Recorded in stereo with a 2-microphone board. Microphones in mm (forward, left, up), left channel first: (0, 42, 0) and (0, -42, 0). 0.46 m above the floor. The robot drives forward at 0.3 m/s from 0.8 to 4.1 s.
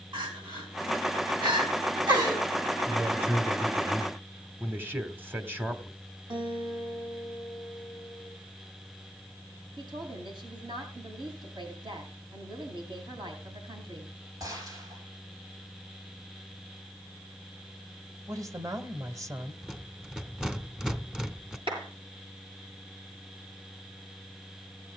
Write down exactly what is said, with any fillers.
When the sheriff said sharply, he told him that she was not in the least afraid of death and willingly gave her life for her country. What is the matter, my son?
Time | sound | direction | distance
0.1 | crying | 65° right (ahead or behind) | 5 m
2.9 | a man speaking | 20° right (ahead or behind) | 1.4 m
6.3 | a guitar | 75° right (ahead or behind) | 3.5 m
9.8 | a woman speaking | 65° right (ahead or behind) | 2.5 m
14.4 | a gunshot | 50° right (ahead or behind) | 6.5 m
18.3 | a woman speaking | 40° right (ahead or behind) | 1.4 m
19.6 | a rattle | 5° right (ahead or behind) | 0.8 m
21.7 | a clap | 80° right | 7 m